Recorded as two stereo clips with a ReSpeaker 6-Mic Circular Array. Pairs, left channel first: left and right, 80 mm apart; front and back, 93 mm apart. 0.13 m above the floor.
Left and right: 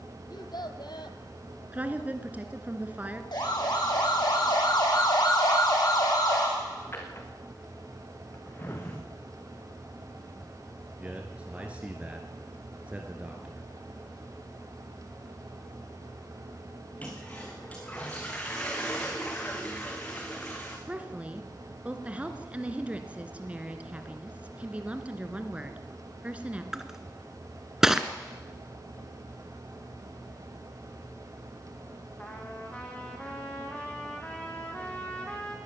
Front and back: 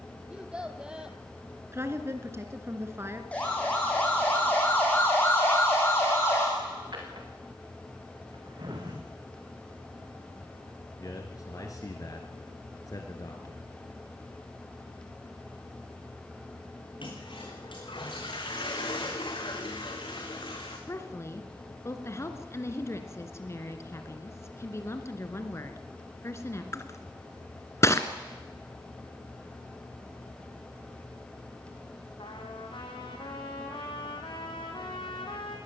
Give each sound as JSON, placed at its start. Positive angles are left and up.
{"t": 0.3, "sound": "a child speaking", "azimuth_deg": 100, "distance_m": 2.5}
{"t": 1.7, "sound": "a woman speaking", "azimuth_deg": -145, "distance_m": 2.0}
{"t": 3.3, "sound": "a siren", "azimuth_deg": 75, "distance_m": 7.0}
{"t": 6.9, "sound": "a drawer", "azimuth_deg": 150, "distance_m": 4.5}
{"t": 11.0, "sound": "a man speaking", "azimuth_deg": -20, "distance_m": 2.0}
{"t": 17.0, "sound": "a toilet flushing", "azimuth_deg": 20, "distance_m": 4.0}
{"t": 20.9, "sound": "a woman speaking", "azimuth_deg": -30, "distance_m": 1.9}
{"t": 26.7, "sound": "crushing", "azimuth_deg": -10, "distance_m": 1.3}
{"t": 32.2, "sound": "a trumpet", "azimuth_deg": 15, "distance_m": 3.0}